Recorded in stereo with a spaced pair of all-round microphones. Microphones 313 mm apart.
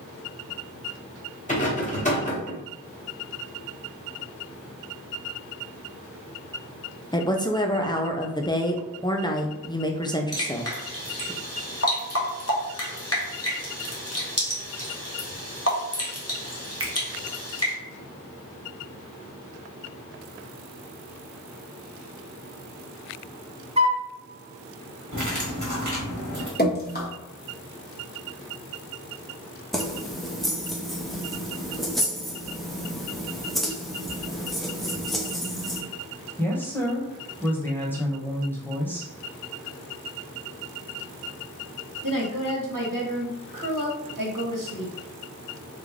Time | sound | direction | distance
1.5 | a rattle | 25° left (ahead or behind) | 1.2 m
7.1 | a woman speaking | 15° left (ahead or behind) | 0.6 m
10.3 | dripping | 50° left (ahead or behind) | 1.1 m
16.8 | a finger snap | 45° right (ahead or behind) | 0.6 m
23.8 | a flute | 20° right (ahead or behind) | 1.3 m
25.1 | cutlery clinking | 65° right (ahead or behind) | 1.4 m
26.6 | dripping | 30° left (ahead or behind) | 1.0 m
29.7 | keys jangling | centre (ahead or behind) | 0.6 m
36.4 | a woman speaking | 5° left (ahead or behind) | 1.1 m
42.0 | a woman speaking | 85° right | 1.3 m